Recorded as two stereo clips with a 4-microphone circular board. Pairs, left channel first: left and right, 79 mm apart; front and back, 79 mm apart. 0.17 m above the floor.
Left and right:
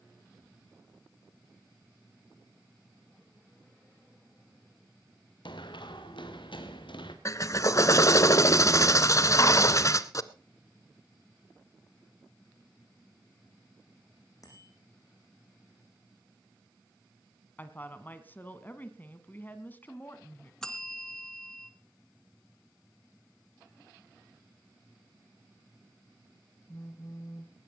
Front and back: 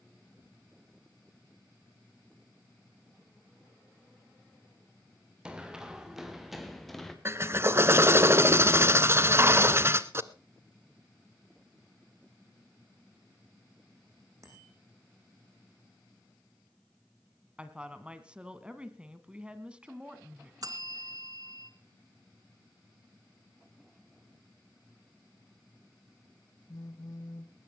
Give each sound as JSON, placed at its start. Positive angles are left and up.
{"t": 5.5, "sound": "running footsteps", "azimuth_deg": 100, "distance_m": 3.5}
{"t": 7.2, "sound": "a drill", "azimuth_deg": 130, "distance_m": 0.8}
{"t": 14.4, "sound": "a bicycle bell", "azimuth_deg": 130, "distance_m": 7.5}
{"t": 17.6, "sound": "a woman speaking", "azimuth_deg": 120, "distance_m": 1.7}
{"t": 20.6, "sound": "a bell", "azimuth_deg": 170, "distance_m": 1.8}
{"t": 26.7, "sound": "a phone buzzing", "azimuth_deg": 40, "distance_m": 2.5}